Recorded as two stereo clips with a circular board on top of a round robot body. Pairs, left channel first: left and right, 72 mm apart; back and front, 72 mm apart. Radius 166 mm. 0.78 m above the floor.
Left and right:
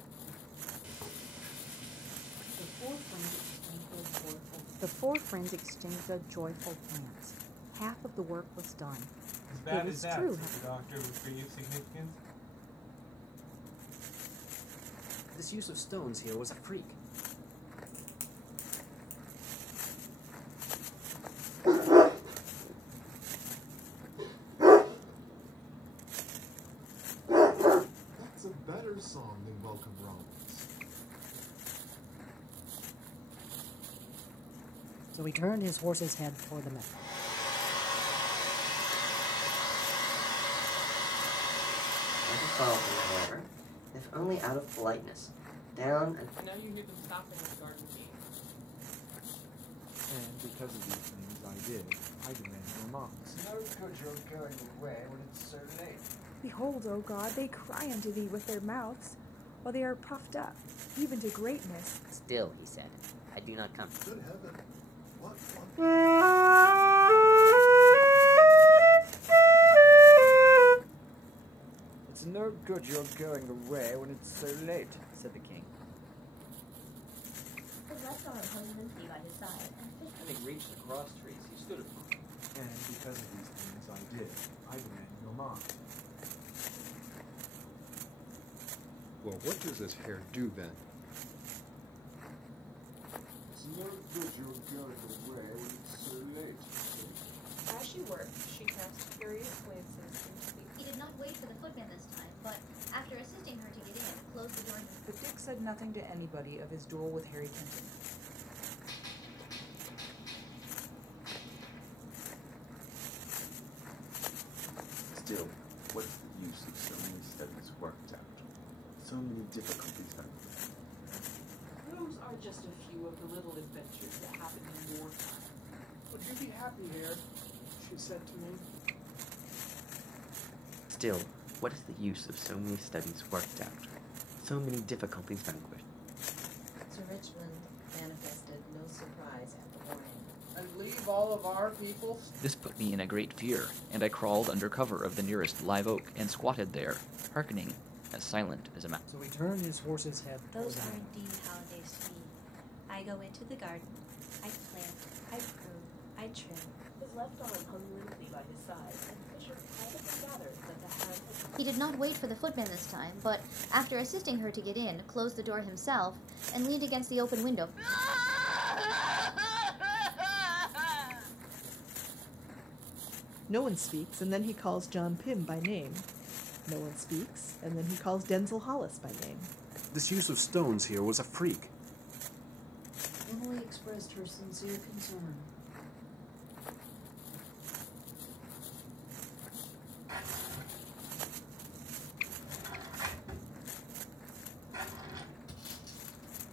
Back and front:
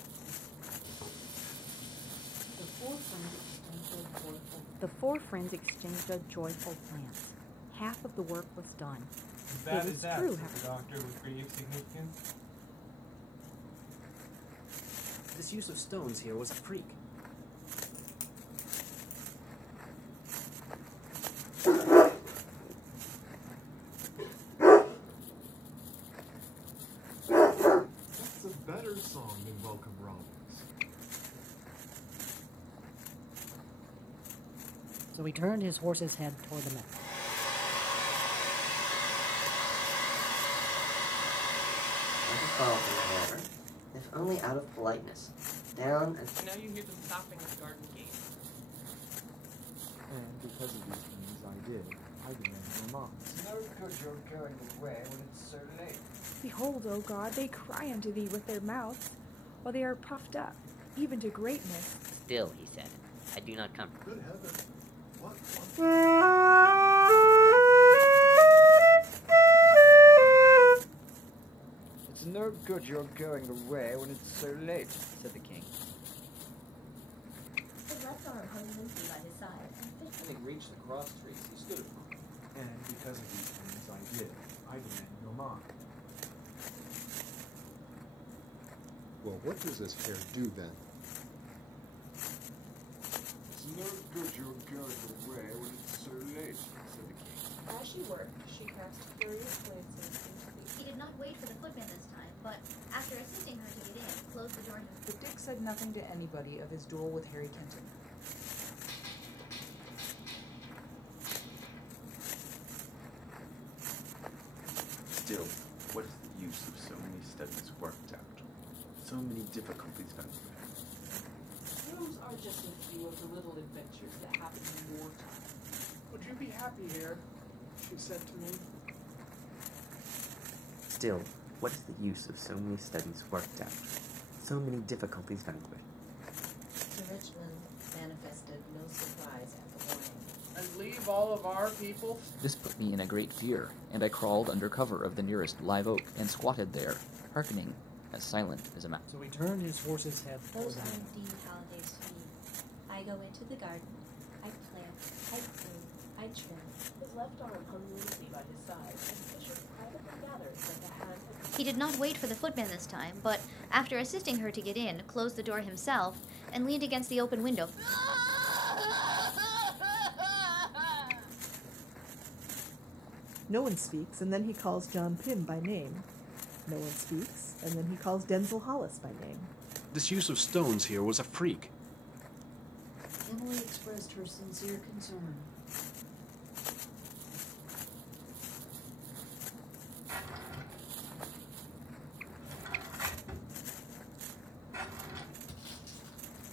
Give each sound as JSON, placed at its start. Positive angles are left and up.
{"t": 0.8, "sound": "frying", "azimuth_deg": -170, "distance_m": 1.3}
{"t": 2.6, "sound": "a woman speaking", "azimuth_deg": 125, "distance_m": 3.5}
{"t": 4.8, "sound": "a woman speaking", "azimuth_deg": -120, "distance_m": 0.5}
{"t": 9.5, "sound": "a man speaking", "azimuth_deg": 125, "distance_m": 5.0}
{"t": 15.3, "sound": "a man speaking", "azimuth_deg": 130, "distance_m": 1.3}
{"t": 17.9, "sound": "a crack", "azimuth_deg": 145, "distance_m": 1.5}
{"t": 21.6, "sound": "a dog barking", "azimuth_deg": -125, "distance_m": 0.5}
{"t": 28.2, "sound": "a man speaking", "azimuth_deg": -65, "distance_m": 2.5}
{"t": 35.1, "sound": "a man speaking", "azimuth_deg": 55, "distance_m": 0.5}
{"t": 36.9, "sound": "a hair dryer", "azimuth_deg": 115, "distance_m": 3.5}
{"t": 42.3, "sound": "a man speaking", "azimuth_deg": 140, "distance_m": 3.5}
{"t": 46.4, "sound": "a woman speaking", "azimuth_deg": 85, "distance_m": 1.5}
{"t": 50.1, "sound": "a man speaking", "azimuth_deg": -10, "distance_m": 0.7}
{"t": 53.2, "sound": "a man speaking", "azimuth_deg": 125, "distance_m": 5.0}
{"t": 56.4, "sound": "a woman speaking", "azimuth_deg": 120, "distance_m": 0.8}
{"t": 62.1, "sound": "a man speaking", "azimuth_deg": -70, "distance_m": 0.8}
{"t": 64.0, "sound": "a man speaking", "azimuth_deg": 115, "distance_m": 2.5}
{"t": 65.8, "sound": "a flute", "azimuth_deg": -45, "distance_m": 0.6}
{"t": 72.1, "sound": "a man speaking", "azimuth_deg": -120, "distance_m": 0.9}
{"t": 77.9, "sound": "a woman speaking", "azimuth_deg": 120, "distance_m": 5.5}
{"t": 80.2, "sound": "a man speaking", "azimuth_deg": -10, "distance_m": 2.5}
{"t": 82.5, "sound": "a man speaking", "azimuth_deg": 135, "distance_m": 2.0}
{"t": 89.2, "sound": "a man speaking", "azimuth_deg": -20, "distance_m": 0.9}
{"t": 93.5, "sound": "a man speaking", "azimuth_deg": -80, "distance_m": 1.7}
{"t": 97.7, "sound": "a woman speaking", "azimuth_deg": 10, "distance_m": 2.5}
{"t": 100.8, "sound": "a woman speaking", "azimuth_deg": 120, "distance_m": 5.0}
{"t": 105.1, "sound": "a woman speaking", "azimuth_deg": -140, "distance_m": 1.0}
{"t": 108.9, "sound": "a gunshot", "azimuth_deg": 130, "distance_m": 4.5}
{"t": 115.2, "sound": "a man speaking", "azimuth_deg": 85, "distance_m": 1.9}
{"t": 121.8, "sound": "a woman speaking", "azimuth_deg": 165, "distance_m": 3.0}
{"t": 126.1, "sound": "a man speaking", "azimuth_deg": 110, "distance_m": 3.0}
{"t": 130.9, "sound": "a man speaking", "azimuth_deg": -20, "distance_m": 1.1}
{"t": 136.9, "sound": "a woman speaking", "azimuth_deg": 130, "distance_m": 3.5}
{"t": 140.6, "sound": "a woman speaking", "azimuth_deg": -60, "distance_m": 2.0}
{"t": 142.4, "sound": "a man speaking", "azimuth_deg": -170, "distance_m": 0.5}
{"t": 149.1, "sound": "a man speaking", "azimuth_deg": 130, "distance_m": 1.3}
{"t": 150.5, "sound": "a woman speaking", "azimuth_deg": 0, "distance_m": 2.0}
{"t": 157.0, "sound": "a woman speaking", "azimuth_deg": 145, "distance_m": 4.5}
{"t": 161.6, "sound": "a woman speaking", "azimuth_deg": -90, "distance_m": 0.9}
{"t": 167.8, "sound": "crying", "azimuth_deg": -10, "distance_m": 0.5}
{"t": 173.5, "sound": "a woman speaking", "azimuth_deg": -10, "distance_m": 0.8}
{"t": 179.9, "sound": "a man speaking", "azimuth_deg": -75, "distance_m": 0.7}
{"t": 183.3, "sound": "a woman speaking", "azimuth_deg": 130, "distance_m": 3.0}
{"t": 190.1, "sound": "a drawer", "azimuth_deg": -50, "distance_m": 2.5}
{"t": 195.5, "sound": "sawing", "azimuth_deg": 120, "distance_m": 4.5}